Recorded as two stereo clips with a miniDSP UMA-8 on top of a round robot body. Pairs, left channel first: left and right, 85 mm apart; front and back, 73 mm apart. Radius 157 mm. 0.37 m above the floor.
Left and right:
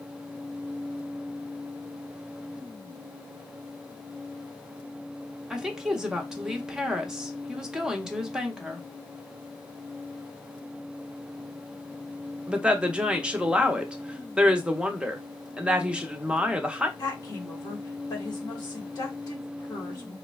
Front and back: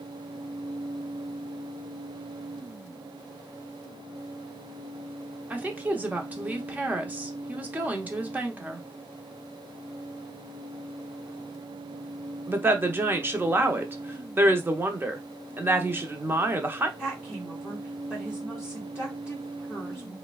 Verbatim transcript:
I think he is about to leave Paris. He was going to his banker. But that the giant should allow it, there is the wonder, and that he should admire the high... That came over, but his most seductive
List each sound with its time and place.
5.5 s a woman speaking: 160° right, 0.9 m
12.5 s a woman speaking: 155° right, 0.8 m
17.0 s a woman speaking: 115° left, 1.6 m